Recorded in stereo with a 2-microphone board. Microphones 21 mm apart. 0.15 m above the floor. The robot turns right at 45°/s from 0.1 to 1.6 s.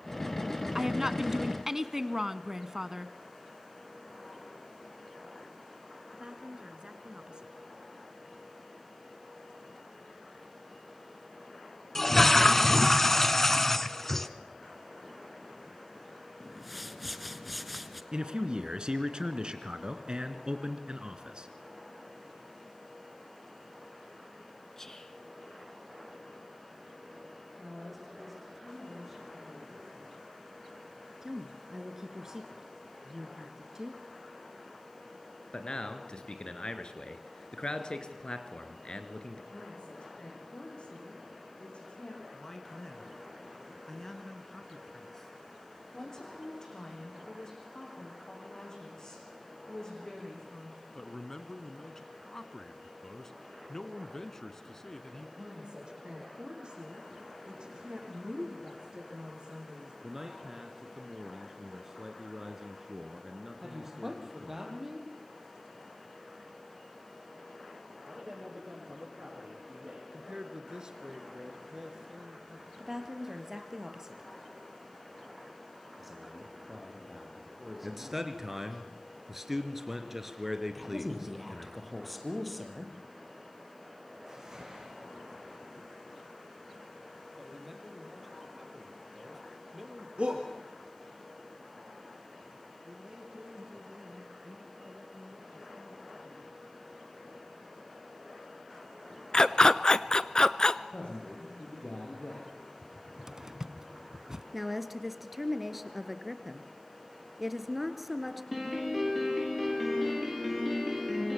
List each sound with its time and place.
0.8 s a woman speaking: 20° right (ahead or behind), 1.0 m
6.1 s a woman speaking: 45° right (ahead or behind), 2.5 m
11.9 s a toilet flushing: 15° left (ahead or behind), 1.0 m
16.4 s a whoosh: centre (ahead or behind), 1.2 m
18.1 s a man speaking: 45° right (ahead or behind), 2 m
24.8 s whispering: 25° left (ahead or behind), 1.4 m
27.6 s a woman speaking: centre (ahead or behind), 9 m
31.2 s a woman speaking: 25° right (ahead or behind), 1.7 m
35.5 s a man speaking: 45° left (ahead or behind), 2.5 m
39.5 s a woman speaking: 65° left (ahead or behind), 8.5 m
42.3 s a man speaking: 20° left (ahead or behind), 2 m
45.9 s a woman speaking: 35° left (ahead or behind), 8 m
51.0 s a man speaking: 25° left (ahead or behind), 1.3 m
55.4 s a woman speaking: 45° right (ahead or behind), 8 m
60.0 s a man speaking: 15° right (ahead or behind), 1.6 m
63.6 s a woman speaking: 15° right (ahead or behind), 5 m
68.0 s a man speaking: 30° right (ahead or behind), 7.5 m
70.1 s a man speaking: 35° right (ahead or behind), 2.5 m
72.8 s a woman speaking: 20° right (ahead or behind), 3.5 m
76.0 s a man speaking: 5° right (ahead or behind), 7 m
77.8 s a man speaking: 15° right (ahead or behind), 2.5 m
80.8 s a woman speaking: centre (ahead or behind), 3.5 m
84.3 s a whoosh: 25° right (ahead or behind), 5.5 m
87.4 s a man speaking: 5° right (ahead or behind), 4 m
90.2 s a shout: 65° right (ahead or behind), 3.5 m
92.8 s a man speaking: 35° right (ahead or behind), 8.5 m
99.3 s a dog barking: 40° left (ahead or behind), 0.7 m
100.9 s a man speaking: 65° left (ahead or behind), 7.5 m
102.8 s a cupboard door: 25° right (ahead or behind), 0.5 m
104.5 s a woman speaking: 5° right (ahead or behind), 2 m
108.5 s a piano: 5° right (ahead or behind), 9.5 m